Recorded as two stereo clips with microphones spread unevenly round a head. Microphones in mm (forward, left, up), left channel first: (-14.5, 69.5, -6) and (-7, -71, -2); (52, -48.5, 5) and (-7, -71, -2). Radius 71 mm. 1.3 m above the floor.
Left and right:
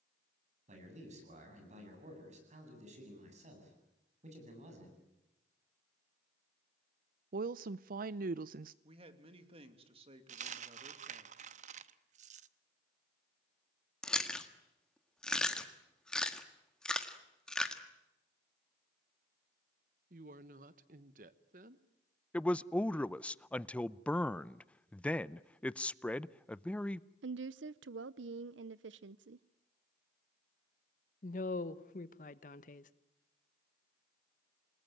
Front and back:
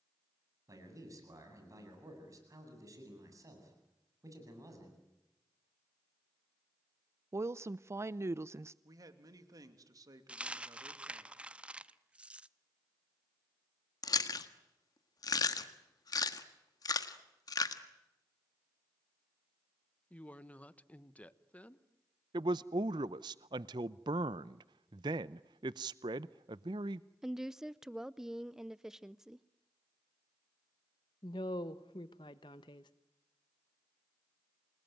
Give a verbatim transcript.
"By your leave, Squire, and by your orders, I'll do the shooting myself. Which of them was it?" Boil some fine noodles in... We had many things to say to one another. You are not in debt, then? It was odorless until burned. Then it spread a very... conducive to well-being and efficiency. "No," replied Dantes.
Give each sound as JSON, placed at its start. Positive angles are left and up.
{"t": 0.7, "sound": "a man speaking", "azimuth_deg": -130, "distance_m": 8.5}
{"t": 7.3, "sound": "a woman speaking", "azimuth_deg": -110, "distance_m": 0.5}
{"t": 8.8, "sound": "a man speaking", "azimuth_deg": -140, "distance_m": 2.5}
{"t": 10.3, "sound": "a dropped coin", "azimuth_deg": -90, "distance_m": 0.9}
{"t": 14.0, "sound": "chewing", "azimuth_deg": 5, "distance_m": 1.5}
{"t": 20.1, "sound": "a woman speaking", "azimuth_deg": -50, "distance_m": 1.2}
{"t": 22.3, "sound": "a man speaking", "azimuth_deg": 175, "distance_m": 0.5}
{"t": 27.2, "sound": "a woman speaking", "azimuth_deg": -75, "distance_m": 0.6}
{"t": 31.2, "sound": "a woman speaking", "azimuth_deg": 55, "distance_m": 1.1}